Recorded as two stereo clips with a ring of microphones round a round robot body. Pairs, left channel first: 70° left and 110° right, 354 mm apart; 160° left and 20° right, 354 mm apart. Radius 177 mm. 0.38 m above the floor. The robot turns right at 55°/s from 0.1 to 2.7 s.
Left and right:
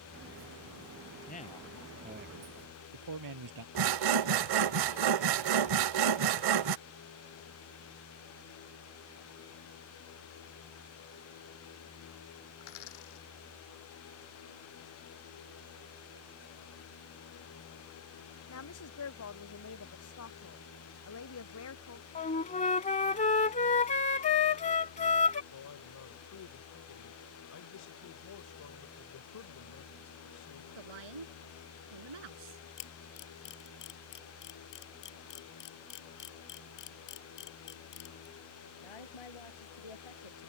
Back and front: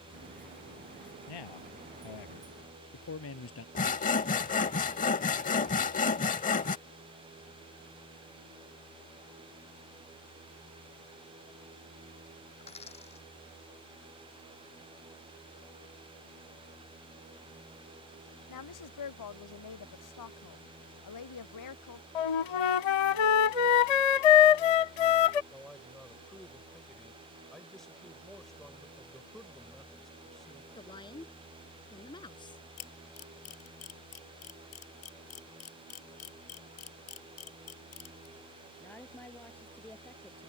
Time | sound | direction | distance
1.3 | a man speaking | 135° left | ?
3.8 | sawing | 135° right | ?
12.6 | a dropped coin | 85° left | ?
18.5 | a woman speaking | 120° left | ?
22.1 | a flute | 140° left | ?
25.5 | a man speaking | 70° left | ?
30.8 | a woman speaking | 125° right | ?
32.8 | a camera shutter | 105° left | ?
38.8 | a woman speaking | 70° left | ?